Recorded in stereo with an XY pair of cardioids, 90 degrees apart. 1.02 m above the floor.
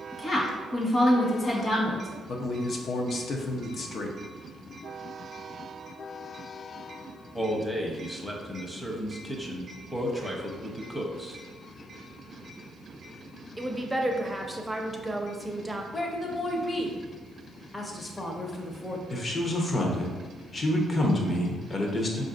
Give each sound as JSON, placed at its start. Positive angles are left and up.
{"t": 0.1, "sound": "a woman speaking", "azimuth_deg": 30, "distance_m": 1.3}
{"t": 2.3, "sound": "a man speaking", "azimuth_deg": 60, "distance_m": 0.7}
{"t": 7.3, "sound": "a man speaking", "azimuth_deg": 5, "distance_m": 0.8}
{"t": 13.6, "sound": "a woman speaking", "azimuth_deg": -10, "distance_m": 0.6}
{"t": 15.9, "sound": "a woman speaking", "azimuth_deg": 25, "distance_m": 0.8}
{"t": 19.1, "sound": "a man speaking", "azimuth_deg": 35, "distance_m": 0.9}